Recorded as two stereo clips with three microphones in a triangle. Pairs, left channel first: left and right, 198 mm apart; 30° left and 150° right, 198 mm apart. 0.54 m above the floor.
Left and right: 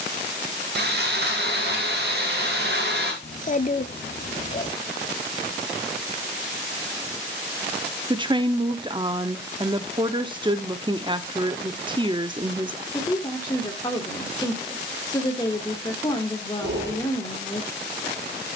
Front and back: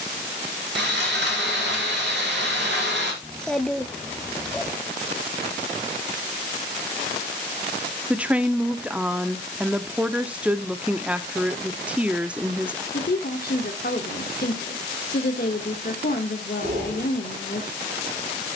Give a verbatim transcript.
Aduh. The train moved on, and the porter stood looking after it with tears in his eyes. So these actions are probably instinctive, so that they would be performed as well by the young one, right?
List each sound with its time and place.
0.8 s sawing: 125° right, 3 m
3.2 s a child speaking: 115° left, 0.5 m
8.1 s a woman speaking: 75° right, 0.7 m
12.9 s a woman speaking: 25° left, 1.5 m
16.6 s breathing: 110° right, 4 m